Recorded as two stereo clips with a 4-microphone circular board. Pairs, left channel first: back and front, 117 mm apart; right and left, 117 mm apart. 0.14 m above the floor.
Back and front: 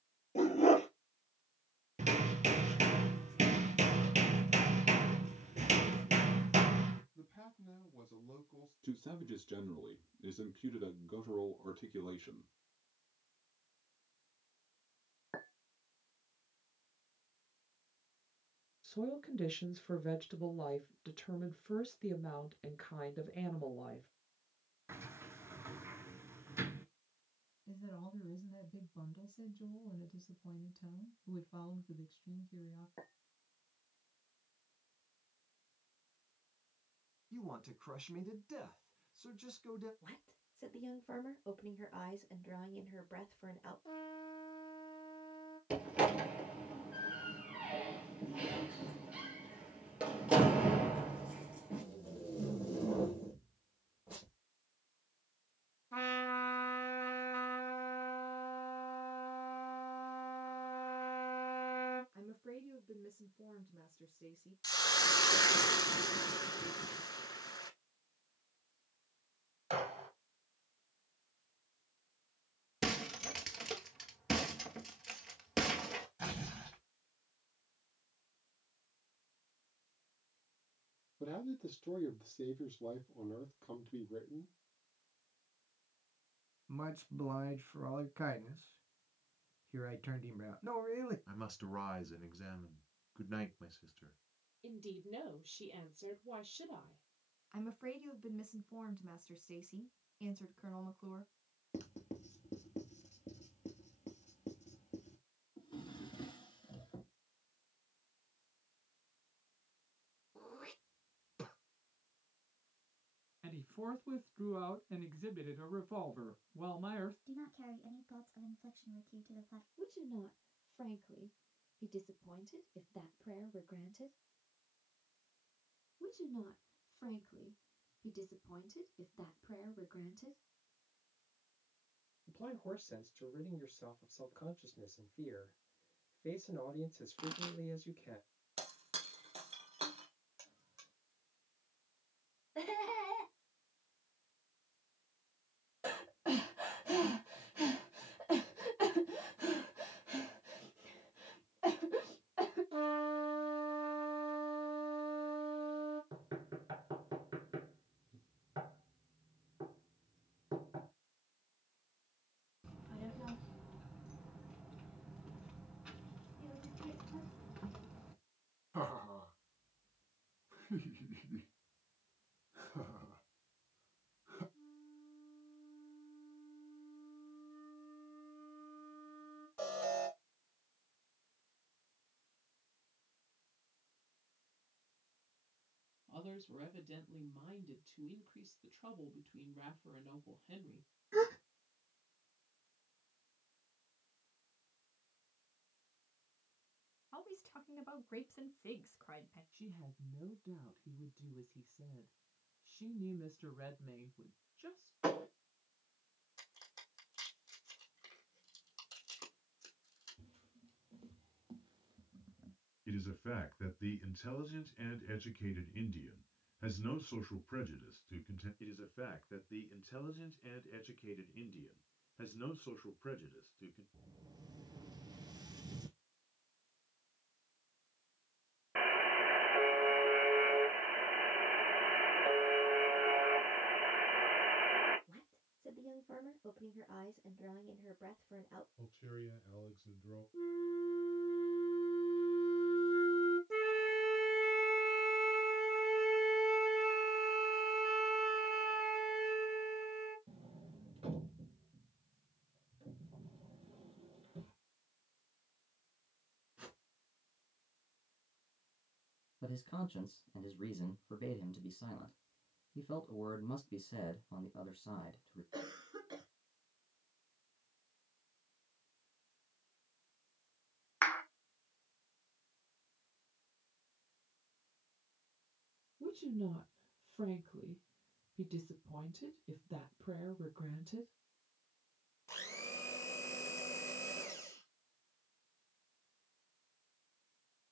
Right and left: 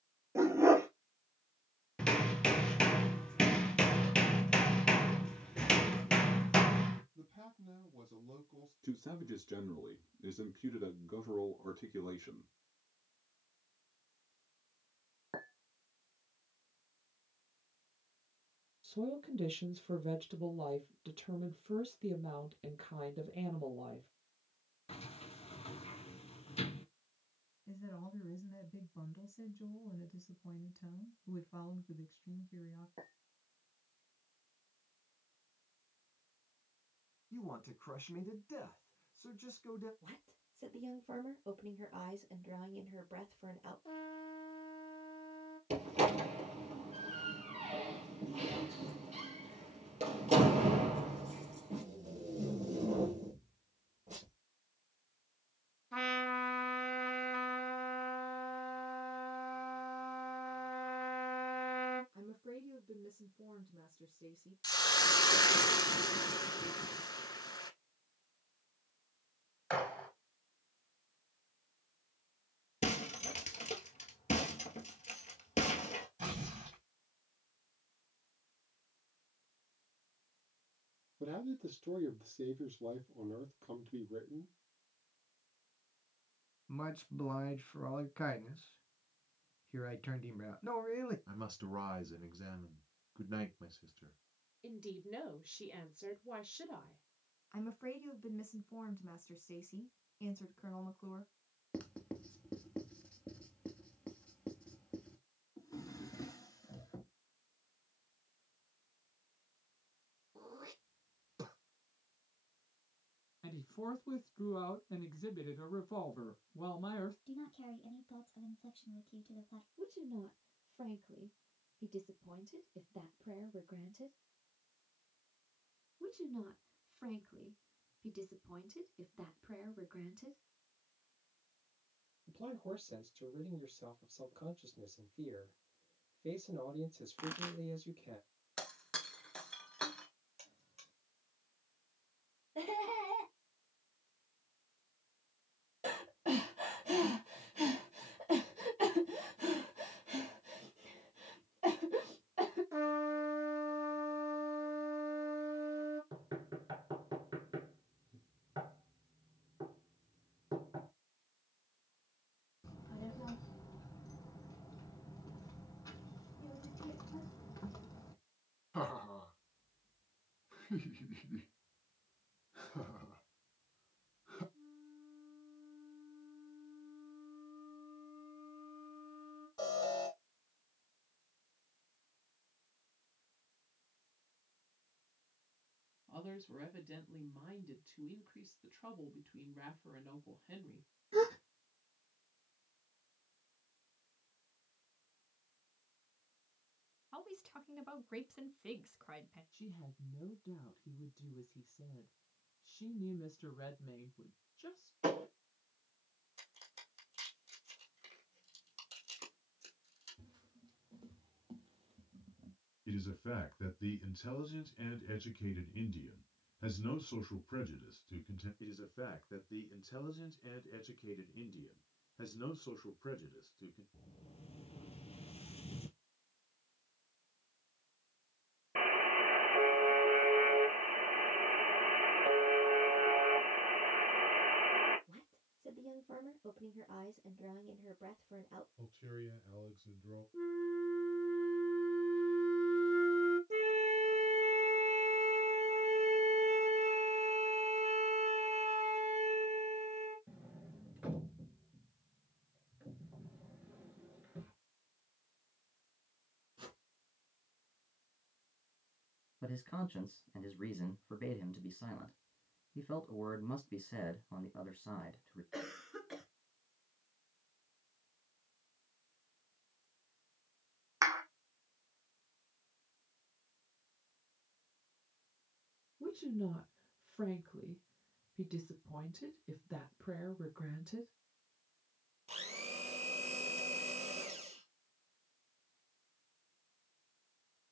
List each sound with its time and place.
0.3 s a dog barking: 160° left, 0.9 m
2.0 s hammering: 5° right, 1.1 m
7.2 s a man speaking: 80° left, 2 m
8.8 s a man speaking: 40° left, 2 m
15.3 s a clink: 115° left, 1.1 m
18.8 s a woman speaking: 95° left, 2 m
24.9 s a sliding door: 70° right, 0.6 m
27.7 s a woman speaking: 145° right, 1.7 m
33.0 s a clink: 110° left, 2 m
37.3 s a man speaking: 75° right, 1.2 m
40.0 s a woman speaking: 105° left, 3.5 m
43.9 s a trumpet: 135° right, 0.7 m
45.7 s a door slam: 80° left, 2.5 m
51.7 s tape being pulled: 80° left, 3.5 m
55.9 s a trumpet: 165° right, 1.6 m
62.1 s a woman speaking: 65° left, 2.0 m
64.6 s a hiss: 135° right, 0.6 m
69.7 s a gunshot: 10° right, 3 m
72.8 s breaking glass: 90° right, 1.2 m
76.2 s tearing paper: 80° left, 4.5 m
81.2 s a man speaking: 100° left, 3.5 m
86.7 s a man speaking: 30° right, 1.1 m
91.3 s a man speaking: 90° left, 1.8 m
94.6 s a woman speaking: 10° left, 2.5 m
97.5 s a woman speaking: 65° right, 1.4 m
101.7 s writing: 170° right, 0.8 m
105.6 s a drawer: 145° right, 0.9 m
110.3 s throat clearing: 100° left, 0.8 m
113.4 s a man speaking: 65° right, 1.5 m
117.3 s a woman speaking: 65° right, 1.9 m
119.8 s a woman speaking: 90° left, 3.5 m
126.0 s a woman speaking: 165° left, 1.7 m
132.3 s a man speaking: 110° left, 2.5 m
137.2 s a pop: 25° left, 0.8 m
138.6 s breaking glass: 5° right, 1.2 m
140.4 s a buzzer: 60° left, 3 m
142.6 s laughter: 100° left, 3.5 m
145.8 s breathing: 75° left, 3.5 m
152.7 s a trumpet: 25° left, 2 m
156.1 s knocking: 45° left, 1.7 m
162.6 s a child speaking: 75° right, 0.9 m
168.7 s laughter: 20° right, 1.6 m
174.5 s a flute: 115° left, 3 m
179.6 s an alarm: 110° right, 2.5 m
186.1 s a woman speaking: 15° left, 3 m
191.1 s a gasp: 65° left, 2.5 m
197.1 s a woman speaking: 165° left, 1.2 m
199.5 s a woman speaking: 60° right, 1.3 m
205.0 s a thud: 80° left, 3 m
206.4 s a crack: 120° left, 3.5 m
210.2 s footsteps: 35° left, 2 m; by 212.6 s 70° left, 0.8 m
212.9 s a man speaking: 115° right, 2 m
218.6 s a man speaking: 115° right, 1.4 m
223.9 s an explosion: 55° right, 0.7 m
228.8 s a buzzer: 80° left, 4 m
235.1 s a woman speaking: 70° left, 3 m
238.8 s a man speaking: 130° left, 2.5 m
240.3 s a flute: 170° right, 0.8 m
243.5 s a flute: 85° left, 0.9 m
250.3 s a sliding door: 15° left, 2 m
256.6 s a whoosh: 75° left, 2.0 m
259.4 s a man speaking: 165° right, 1.7 m
265.5 s a cough: 5° left, 1.3 m
271.0 s a clap: 115° left, 0.9 m
276.0 s a woman speaking: 10° left, 2 m
282.3 s a blender: 115° left, 1.2 m